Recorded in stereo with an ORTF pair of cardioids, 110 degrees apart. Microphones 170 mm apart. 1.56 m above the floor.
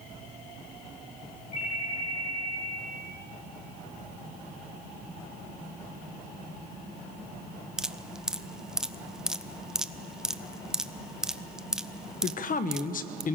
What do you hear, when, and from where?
1.5 s a ringtone: 60° left, 8 m
7.8 s dripping: 5° right, 0.6 m
12.2 s a man speaking: 55° left, 1.1 m